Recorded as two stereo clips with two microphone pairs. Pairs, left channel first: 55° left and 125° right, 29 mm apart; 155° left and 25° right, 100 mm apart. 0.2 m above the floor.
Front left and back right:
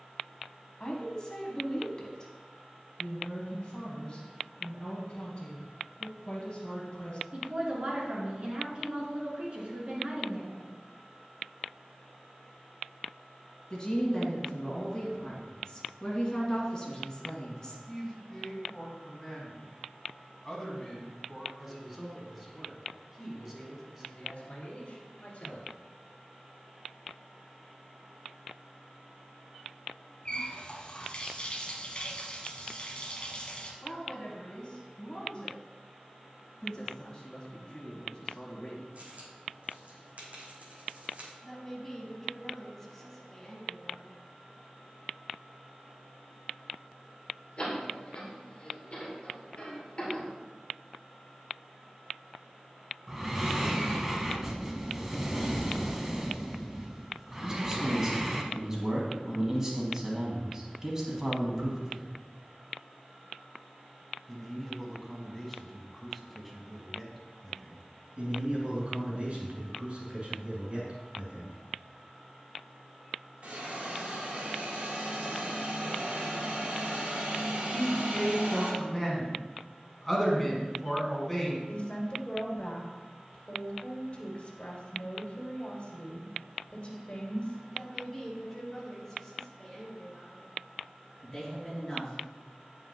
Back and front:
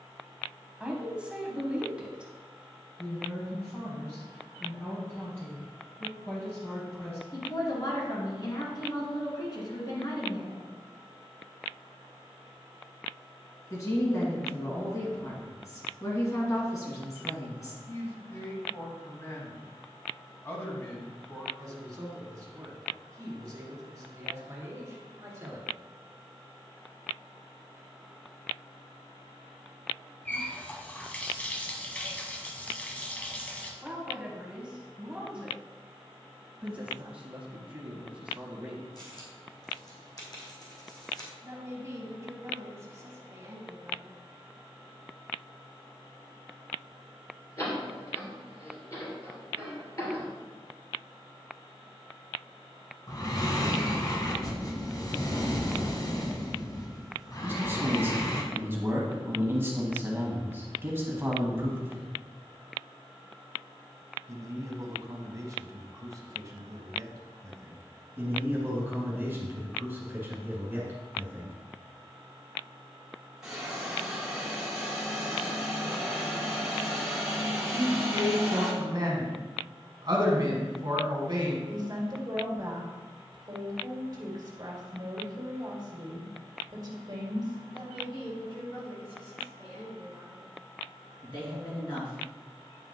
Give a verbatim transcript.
I wouldn't say I believed it. The American farmers in our county were quite as hard pressed. He poured the water from me, and out came all the little creatures who had been hiding there. The genie led him through all the apartments, where he found officers and slaves. These men worked for men. Other men worked. As a result of this work, he was able to easily ask my age by telephone. Well, whatever it is, who owns it? Princess thought she must be dreaming when she saw the ring. That may be, but your brother was excessively angry about it. His work on the instincts of animals gives the following proof of it. Immediable accommodation to the crucifixion he will get, I think. Immediable accommodation to the crucifixion he will get, I think. Each day fought for men. Other men were obeyed. He sent the girl back, told her to express no curiosity, but to things. That may be, but your brother was excessively angry about it. They have been enough.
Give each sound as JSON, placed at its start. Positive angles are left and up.
{"t": 0.8, "sound": "a woman speaking", "azimuth_deg": 40, "distance_m": 1.3}
{"t": 3.0, "sound": "a woman speaking", "azimuth_deg": 100, "distance_m": 1.6}
{"t": 7.3, "sound": "a woman speaking", "azimuth_deg": -165, "distance_m": 2.0}
{"t": 13.7, "sound": "a woman speaking", "azimuth_deg": 110, "distance_m": 2.0}
{"t": 17.9, "sound": "a man speaking", "azimuth_deg": 115, "distance_m": 1.6}
{"t": 21.6, "sound": "a man speaking", "azimuth_deg": -55, "distance_m": 1.7}
{"t": 24.1, "sound": "a man speaking", "azimuth_deg": 30, "distance_m": 2.0}
{"t": 30.2, "sound": "a running tap", "azimuth_deg": 85, "distance_m": 1.0}
{"t": 33.8, "sound": "a woman speaking", "azimuth_deg": 45, "distance_m": 1.4}
{"t": 36.6, "sound": "a man speaking", "azimuth_deg": 40, "distance_m": 1.6}
{"t": 39.0, "sound": "a dropped coin", "azimuth_deg": -155, "distance_m": 2.0}
{"t": 41.4, "sound": "a woman speaking", "azimuth_deg": -20, "distance_m": 1.4}
{"t": 47.6, "sound": "a door slam", "azimuth_deg": 100, "distance_m": 2.5}
{"t": 53.1, "sound": "breathing", "azimuth_deg": 170, "distance_m": 1.0}
{"t": 57.4, "sound": "a man speaking", "azimuth_deg": -75, "distance_m": 1.5}
{"t": 64.3, "sound": "a man speaking", "azimuth_deg": -35, "distance_m": 1.1}
{"t": 68.2, "sound": "a man speaking", "azimuth_deg": -95, "distance_m": 2.5}
{"t": 73.4, "sound": "a hiss", "azimuth_deg": -110, "distance_m": 2.5}
{"t": 77.7, "sound": "a man speaking", "azimuth_deg": -30, "distance_m": 1.8}
{"t": 81.7, "sound": "a woman speaking", "azimuth_deg": 15, "distance_m": 2.5}
{"t": 87.7, "sound": "a woman speaking", "azimuth_deg": 130, "distance_m": 3.0}
{"t": 91.2, "sound": "a man speaking", "azimuth_deg": 120, "distance_m": 3.0}